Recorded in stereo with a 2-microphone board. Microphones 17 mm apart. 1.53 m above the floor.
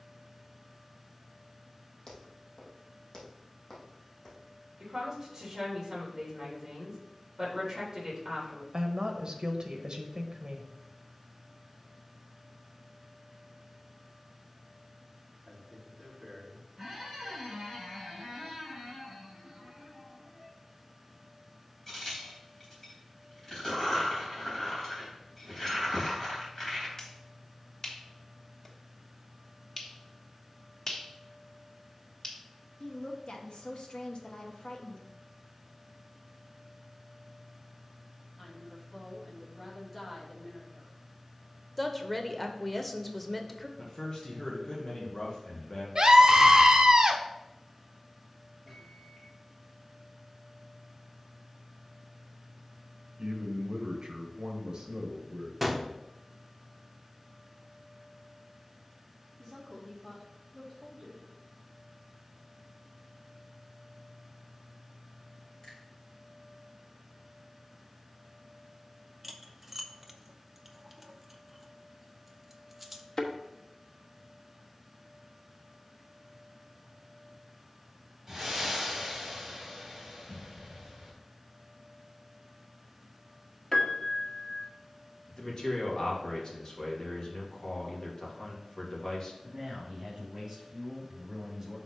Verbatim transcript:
You promised to show me some of these magazines, but retracted it afterwards. I am not as guilty as you think me. I think they're very... He looked at me so strange that I am frightened. I am her foe and would rather die than marry her. Such ready acquiescence was meant to cur- At first he heard a good many rough and bad... Even in literature, one must know where... His uncle, he thought, looked older. The material operates in this way. There is no call either to hunt for a device. But now he had to waste fuel and ruin his orchid.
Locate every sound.
2.1 s footsteps: 30° left (ahead or behind), 2 m; by 4.4 s 20° left (ahead or behind), 3.5 m
4.8 s a woman speaking: 25° right (ahead or behind), 3 m
8.7 s a woman speaking: 50° right (ahead or behind), 1.2 m
15.5 s a man speaking: 5° right (ahead or behind), 3 m
16.8 s a squeak: 25° right (ahead or behind), 3.5 m
21.9 s a crack: 20° left (ahead or behind), 3 m
27.0 s a finger snap: 30° left (ahead or behind), 1.3 m
32.8 s a woman speaking: 65° left (ahead or behind), 1.4 m
38.4 s a woman speaking: 5° left (ahead or behind), 2 m
41.8 s a woman speaking: 5° left (ahead or behind), 1.0 m
43.8 s a man speaking: 50° left (ahead or behind), 1.4 m
46.0 s a scream: 45° right (ahead or behind), 0.9 m
48.7 s a microwave: 5° left (ahead or behind), 1.2 m
53.2 s a man speaking: 50° right (ahead or behind), 1.3 m
55.6 s a gunshot: 10° right (ahead or behind), 0.6 m
59.4 s a woman speaking: 25° left (ahead or behind), 3 m
65.6 s a finger snap: 30° left (ahead or behind), 3 m
69.2 s cutlery clinking: 15° right (ahead or behind), 0.7 m
73.2 s a thud: 30° left (ahead or behind), 1.0 m
78.3 s breathing: 15° right (ahead or behind), 2.5 m
83.7 s a piano: 30° left (ahead or behind), 1.3 m
85.3 s a man speaking: 40° left (ahead or behind), 2 m
89.4 s a man speaking: 35° right (ahead or behind), 2.5 m